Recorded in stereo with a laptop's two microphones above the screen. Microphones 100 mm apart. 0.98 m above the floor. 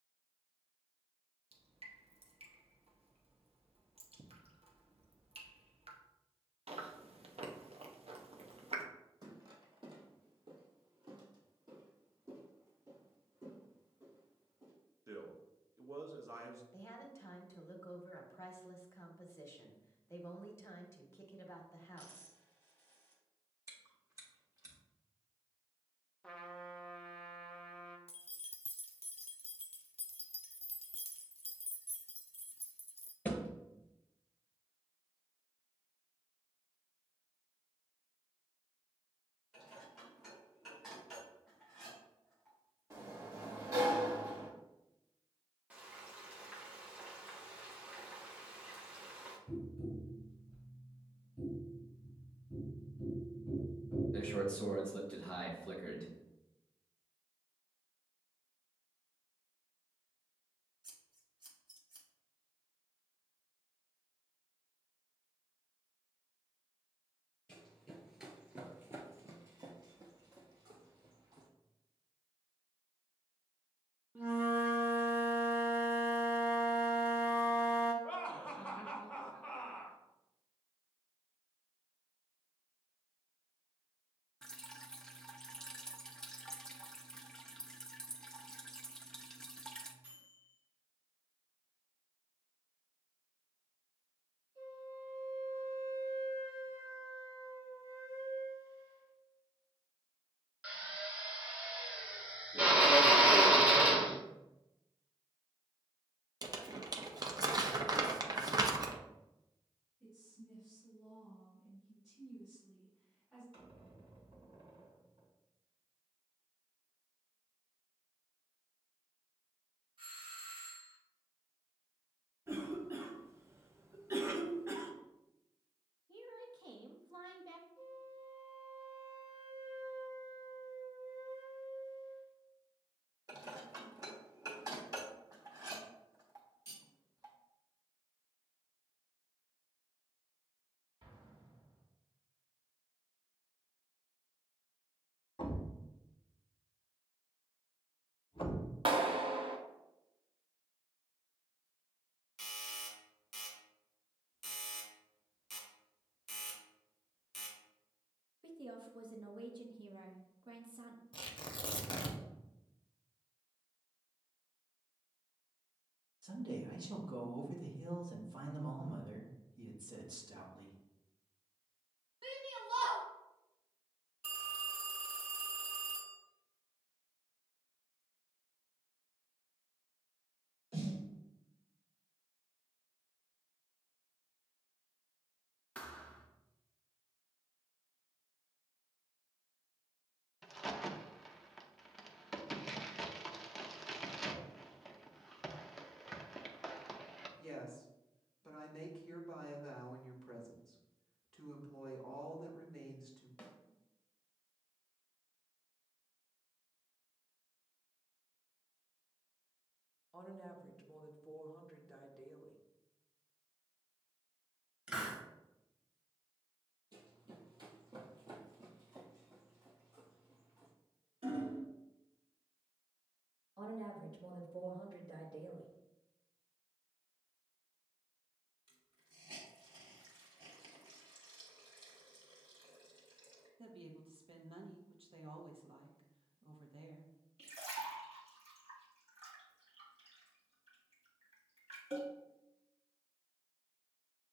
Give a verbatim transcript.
Still, it was as I have. They haven't time to look over a priceless composition. They've only time to kick it about the house. Their short swords lifted high flickered. It sniffs long and continuously as Here I came, flying back. Fridtjof was a Norwegian hero, grandson. Someday I shall go over the hills and find them all, Mother, he had said stoutly. Leave me alone! Yes, but I make hereby a vow in your presence, to employ all that remains to... On an average, more than four hundred die daily. On an average, more than four hundred die daily. They'll be able to spend money, which they always like, over there.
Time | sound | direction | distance
1.5 | dripping | 85° right | 0.7 m
6.7 | chewing | 90° right | 0.5 m
9.2 | footsteps | 45° right (ahead or behind) | 1.9 m
15.1 | a man speaking | 30° right (ahead or behind) | 0.8 m
16.7 | a woman speaking | 25° left (ahead or behind) | 1.0 m
22.0 | a dropped coin | 25° left (ahead or behind) | 0.9 m
23.7 | chewing | 35° right (ahead or behind) | 1.2 m
26.2 | a trumpet | 5° left (ahead or behind) | 0.6 m
28.1 | keys jangling | 80° left | 0.5 m
33.2 | a thud | 15° left (ahead or behind) | 0.9 m
39.5 | dishes clattering | centre (ahead or behind) | 2 m
42.9 | a sliding door | 30° right (ahead or behind) | 1.2 m
45.7 | frying | 15° right (ahead or behind) | 0.6 m
49.5 | tapping | 5° right (ahead or behind) | 2 m
54.1 | a man speaking | 10° left (ahead or behind) | 1.0 m
60.8 | scissors | 50° right (ahead or behind) | 0.8 m
67.5 | running footsteps | 10° left (ahead or behind) | 1.2 m
74.2 | a flute | 20° right (ahead or behind) | 0.6 m
78.0 | laughter | 15° left (ahead or behind) | 0.8 m
84.4 | dripping | 5° left (ahead or behind) | 0.6 m
90.0 | a microwave | 20° right (ahead or behind) | 1.9 m
94.5 | a flute | 35° right (ahead or behind) | 2 m
100.6 | a drill | 15° right (ahead or behind) | 0.7 m
106.4 | crumpling | 40° right (ahead or behind) | 0.6 m
110.0 | a woman speaking | 5° right (ahead or behind) | 2 m
113.5 | a squeak | 70° right (ahead or behind) | 1.8 m
120.0 | a doorbell | 55° right (ahead or behind) | 1.0 m
122.5 | a cough | 25° right (ahead or behind) | 0.5 m
126.1 | a woman speaking | 45° right (ahead or behind) | 1.0 m
127.8 | a flute | 60° right (ahead or behind) | 1.7 m
133.3 | dishes clattering | 35° right (ahead or behind) | 1.2 m
136.7 | cutlery clinking | 35° right (ahead or behind) | 1.9 m
141.0 | an explosion | 55° right (ahead or behind) | 1.4 m
145.4 | a thud | 55° left (ahead or behind) | 0.7 m
148.8 | a clap | 60° right (ahead or behind) | 0.6 m
152.4 | a doorbell | 5° left (ahead or behind) | 0.9 m
158.4 | a woman speaking | 50° right (ahead or behind) | 0.9 m
161.1 | tearing paper | 50° left (ahead or behind) | 0.5 m
166.2 | a man speaking | 45° right (ahead or behind) | 1.1 m
172.2 | a shout | 65° right (ahead or behind) | 0.9 m
174.2 | a phone ringing | 80° right | 1.3 m
180.7 | a snare drum | 80° right | 1.5 m
185.8 | a thud | 15° left (ahead or behind) | 0.5 m
190.4 | a crack | centre (ahead or behind) | 0.5 m
197.4 | a woman speaking | 5° left (ahead or behind) | 0.9 m
203.4 | a snare drum | 15° left (ahead or behind) | 1.1 m
210.1 | a woman speaking | centre (ahead or behind) | 0.7 m
214.9 | a hiss | 10° right (ahead or behind) | 1.3 m
216.9 | running footsteps | 45° right (ahead or behind) | 1.3 m
221.2 | hammering | 75° right (ahead or behind) | 1.1 m
223.6 | a woman speaking | 50° right (ahead or behind) | 1.3 m
228.7 | a hiss | 55° right (ahead or behind) | 1.4 m
233.6 | a woman speaking | 65° right (ahead or behind) | 0.9 m
237.4 | a splash | 75° right (ahead or behind) | 1.7 m